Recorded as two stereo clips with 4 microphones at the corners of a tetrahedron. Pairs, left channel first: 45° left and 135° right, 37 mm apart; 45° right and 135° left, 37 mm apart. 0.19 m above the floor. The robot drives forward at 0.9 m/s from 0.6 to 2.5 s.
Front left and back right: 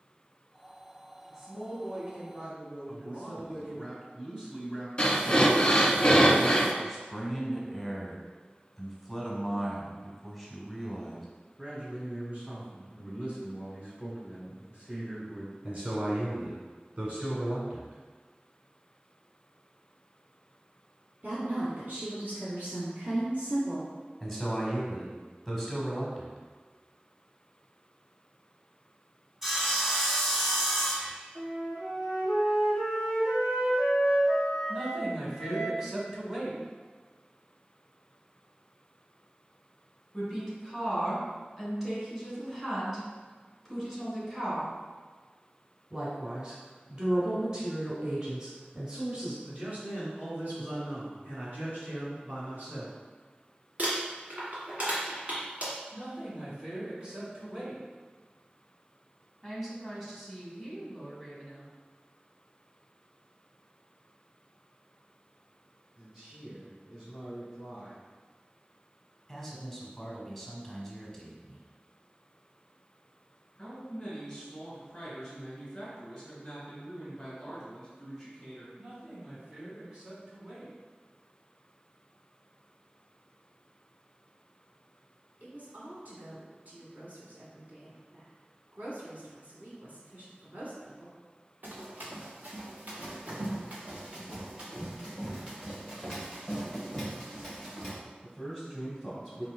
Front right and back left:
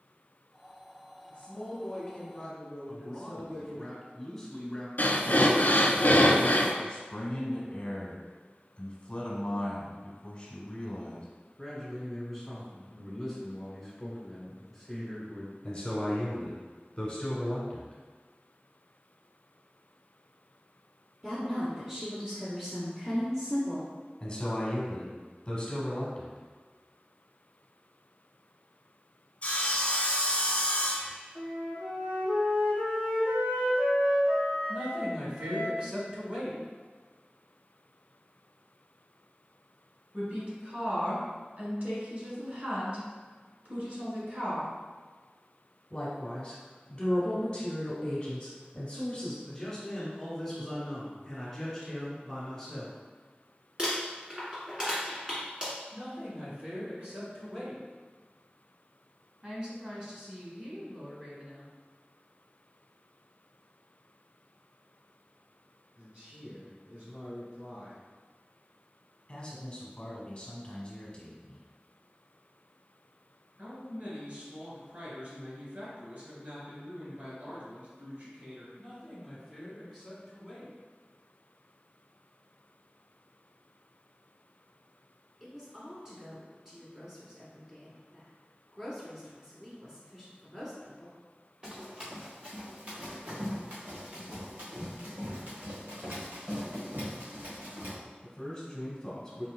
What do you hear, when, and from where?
1.3 s a woman speaking: 55° right, 1.7 m; by 3.9 s 115° right, 1.6 m
2.9 s a man speaking: 105° right, 1.0 m
5.0 s breathing: 20° right, 0.5 m
6.8 s a man speaking: 45° right, 1.1 m
11.6 s a man speaking: 150° right, 1.8 m
15.6 s a man speaking: 100° right, 1.4 m
21.2 s a woman speaking: 150° right, 1.4 m
24.2 s a man speaking: 45° right, 1.1 m
29.4 s sawing: 60° right, 0.8 m
31.4 s a flute: 115° left, 1.9 m
34.7 s a man speaking: 155° left, 1.4 m
40.1 s a woman speaking: 135° left, 1.9 m
45.9 s a woman speaking: 100° right, 1.1 m
49.5 s a man speaking: 130° right, 2.0 m
53.8 s crumpling: 165° right, 1.6 m
55.9 s a man speaking: 165° left, 2.0 m
59.4 s a woman speaking: 145° left, 1.3 m
66.0 s a man speaking: 145° left, 1.5 m
69.3 s a man speaking: 40° right, 1.1 m
73.6 s a man speaking: 125° left, 2.0 m
78.8 s a man speaking: 175° right, 1.7 m
85.4 s a woman speaking: 155° right, 1.7 m
91.6 s running footsteps: 155° right, 1.7 m; by 98.0 s 125° left, 3 m
98.2 s a man speaking: 100° right, 1.6 m